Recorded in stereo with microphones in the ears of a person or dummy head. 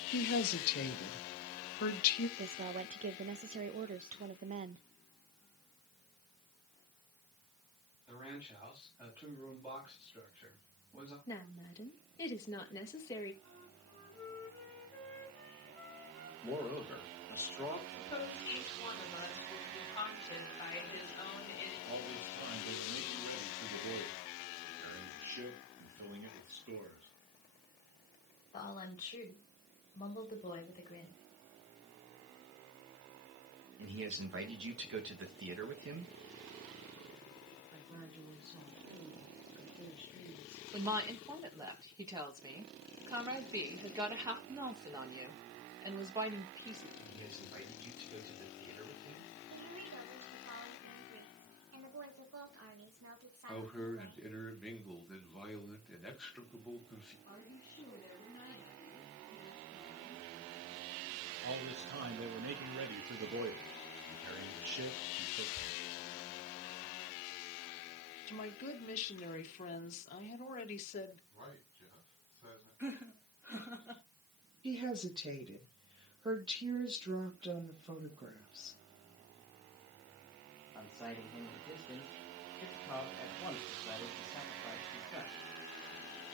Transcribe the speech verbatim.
He hesitated. Her tears... Isla went to give the necessary orders to one of the men. The ranch house, a two-room box structure. What's up? Now, madam, it is not necessary. Moreover, a strong... Suppose each one of us would be conscious by his own... In- Always trying to make you ready for the voyage. Preparing the ship and filling it with stores. All untrue, mumbled the boy with a grin. And he has invited you to go to the theater with him? I gradually saw food and fish trees. When my informant left, he tells me, Comrade B had got a half nothing on you, and was biting pieces. And he has invited you to go to the theater with him? The rebuilders were falling from Greece, and the boys of both armies melted silently. Outer and inner mingled in violent, inextricable confusion. Are you sure there were nine? All this time they were making ready for the voyage, preparing the ship and fixing. To my good missionary friends, I had already said... Right, Jeff. Says He hesitated. Her tears dropped on the photographs. On sighting him in the distance, Chichikov at once decided to sacrifice his son.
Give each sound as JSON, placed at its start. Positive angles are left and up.
{"t": 0.1, "sound": "a woman speaking", "side_deg": 50, "distance_m": 1.1}
{"t": 2.4, "sound": "a woman speaking", "side_deg": -50, "distance_m": 0.5}
{"t": 8.1, "sound": "a man speaking", "side_deg": -20, "distance_m": 8.5}
{"t": 11.3, "sound": "a woman speaking", "side_deg": 20, "distance_m": 1.8}
{"t": 13.4, "sound": "a flute", "side_deg": 5, "distance_m": 7.0}
{"t": 16.4, "sound": "a man speaking", "side_deg": -10, "distance_m": 3.0}
{"t": 17.9, "sound": "a woman speaking", "side_deg": 5, "distance_m": 4.5}
{"t": 21.9, "sound": "a man speaking", "side_deg": -70, "distance_m": 3.0}
{"t": 28.5, "sound": "a woman speaking", "side_deg": 20, "distance_m": 2.5}
{"t": 33.8, "sound": "a man speaking", "side_deg": -70, "distance_m": 1.6}
{"t": 37.7, "sound": "a woman speaking", "side_deg": -35, "distance_m": 5.0}
{"t": 40.7, "sound": "a woman speaking", "side_deg": -20, "distance_m": 2.0}
{"t": 47.0, "sound": "a man speaking", "side_deg": -25, "distance_m": 4.0}
{"t": 49.5, "sound": "a woman speaking", "side_deg": -85, "distance_m": 2.5}
{"t": 53.5, "sound": "a man speaking", "side_deg": -5, "distance_m": 2.0}
{"t": 57.2, "sound": "a woman speaking", "side_deg": 20, "distance_m": 3.5}
{"t": 61.4, "sound": "a man speaking", "side_deg": -70, "distance_m": 1.3}
{"t": 65.6, "sound": "a door slam", "side_deg": 0, "distance_m": 7.0}
{"t": 68.3, "sound": "a woman speaking", "side_deg": 40, "distance_m": 1.6}
{"t": 71.3, "sound": "a man speaking", "side_deg": -35, "distance_m": 7.0}
{"t": 72.8, "sound": "laughter", "side_deg": -15, "distance_m": 3.0}
{"t": 74.6, "sound": "a woman speaking", "side_deg": -30, "distance_m": 1.7}
{"t": 80.7, "sound": "a man speaking", "side_deg": -10, "distance_m": 2.0}